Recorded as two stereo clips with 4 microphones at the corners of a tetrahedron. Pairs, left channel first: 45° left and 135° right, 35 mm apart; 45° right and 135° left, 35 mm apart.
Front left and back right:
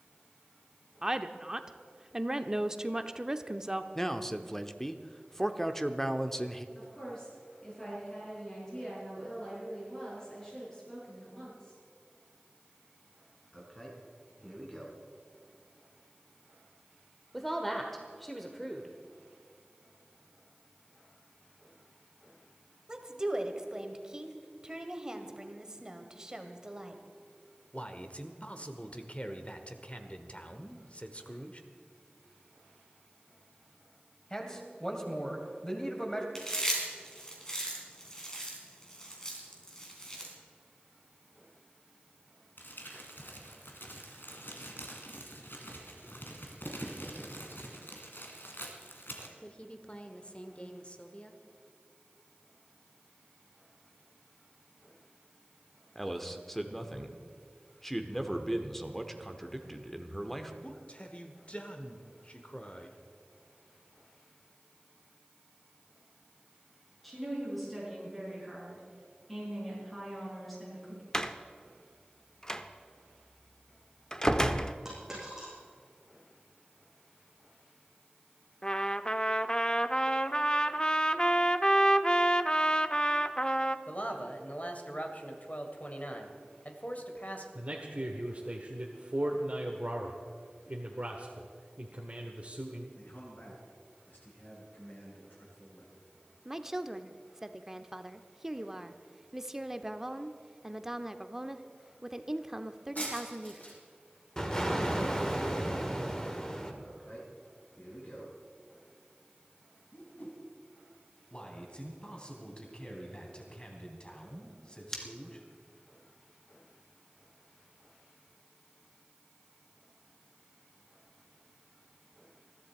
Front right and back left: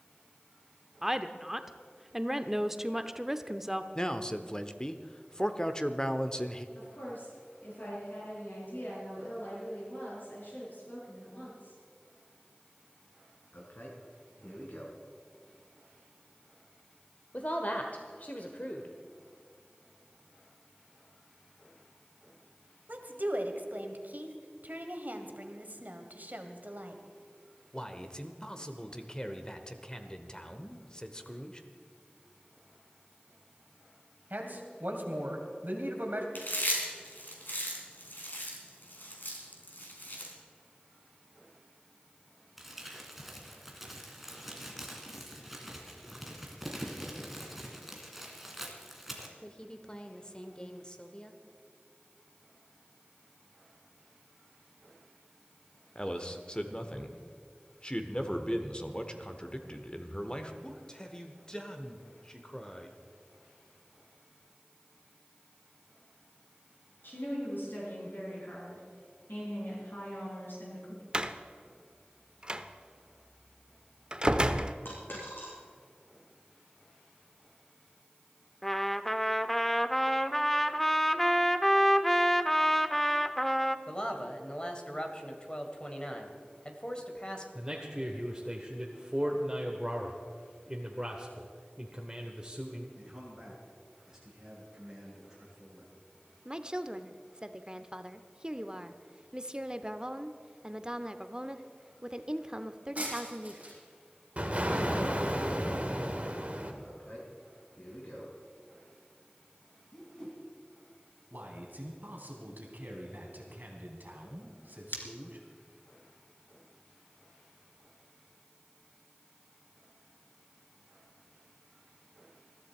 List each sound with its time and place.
1.0 s a woman speaking: 165° right, 0.7 m
4.0 s a man speaking: 15° right, 0.8 m
6.8 s a woman speaking: 20° right, 7.5 m
13.5 s a man speaking: 25° right, 4 m
17.3 s a woman speaking: 40° right, 1.2 m
22.9 s a woman speaking: 160° left, 1.7 m
27.7 s a man speaking: 10° left, 1.2 m
34.3 s a man speaking: 115° left, 2.5 m
36.4 s chewing: 25° right, 3.5 m
42.6 s crumpling: 45° left, 2.5 m
49.4 s a woman speaking: 5° left, 1.2 m
56.0 s a man speaking: 25° right, 1.2 m
60.6 s a man speaking: 10° left, 1.2 m
67.0 s a woman speaking: 40° right, 7 m
71.1 s a door slam: 100° left, 0.6 m
74.8 s a dropped coin: 60° right, 7 m
78.6 s a trumpet: 25° left, 0.5 m
83.9 s a man speaking: 10° left, 2.0 m
87.5 s a man speaking: 165° right, 1.4 m
93.0 s a man speaking: 55° left, 7.5 m
96.5 s a woman speaking: 160° left, 0.7 m
103.0 s breaking glass: 85° left, 6 m
104.4 s an explosion: 105° left, 1.7 m
106.8 s a man speaking: straight ahead, 7.5 m
109.9 s a whoosh: 25° left, 3 m
111.3 s a man speaking: 105° left, 3 m
114.9 s breaking glass: 30° right, 1.9 m